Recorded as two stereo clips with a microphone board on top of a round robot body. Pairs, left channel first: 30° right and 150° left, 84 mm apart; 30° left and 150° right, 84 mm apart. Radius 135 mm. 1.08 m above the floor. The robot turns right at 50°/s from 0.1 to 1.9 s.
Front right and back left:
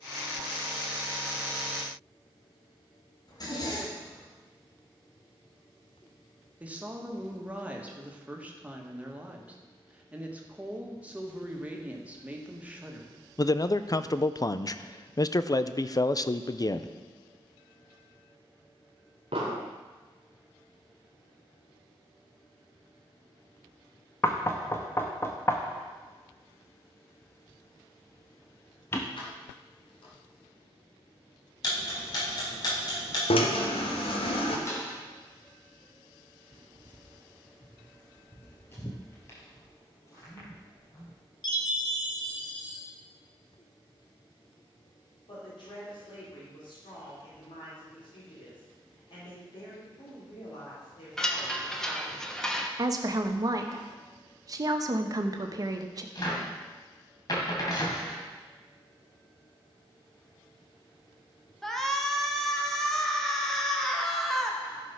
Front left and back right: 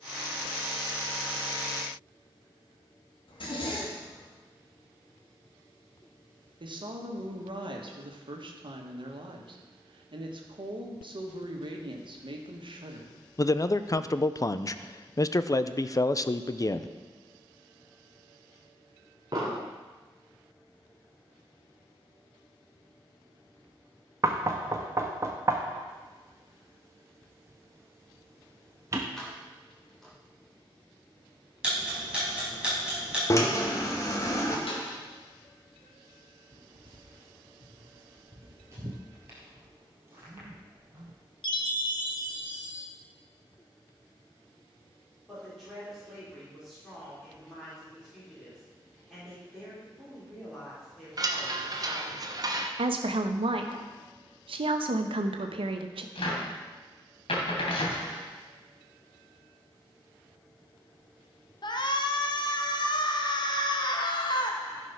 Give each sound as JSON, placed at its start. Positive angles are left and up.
{"t": 3.3, "sound": "a zipper", "azimuth_deg": 10, "distance_m": 2.5}
{"t": 6.6, "sound": "a woman speaking", "azimuth_deg": -135, "distance_m": 1.8}
{"t": 13.4, "sound": "a man speaking", "azimuth_deg": -5, "distance_m": 0.6}
{"t": 19.3, "sound": "an explosion", "azimuth_deg": 160, "distance_m": 1.0}
{"t": 24.2, "sound": "knocking", "azimuth_deg": -95, "distance_m": 0.7}
{"t": 29.2, "sound": "keys jangling", "azimuth_deg": -55, "distance_m": 3.0}
{"t": 31.6, "sound": "ticking", "azimuth_deg": -70, "distance_m": 4.5}
{"t": 33.3, "sound": "a drill", "azimuth_deg": -25, "distance_m": 1.5}
{"t": 34.7, "sound": "a snare drum", "azimuth_deg": 30, "distance_m": 2.0}
{"t": 36.5, "sound": "footsteps", "azimuth_deg": 175, "distance_m": 1.1}
{"t": 41.4, "sound": "a chime", "azimuth_deg": 10, "distance_m": 3.0}
{"t": 45.3, "sound": "a woman speaking", "azimuth_deg": -60, "distance_m": 4.5}
{"t": 51.2, "sound": "a chime", "azimuth_deg": -115, "distance_m": 1.2}
{"t": 52.8, "sound": "a woman speaking", "azimuth_deg": -160, "distance_m": 1.0}
{"t": 56.1, "sound": "a cupboard door", "azimuth_deg": 20, "distance_m": 2.5}
{"t": 61.6, "sound": "a shout", "azimuth_deg": 55, "distance_m": 1.8}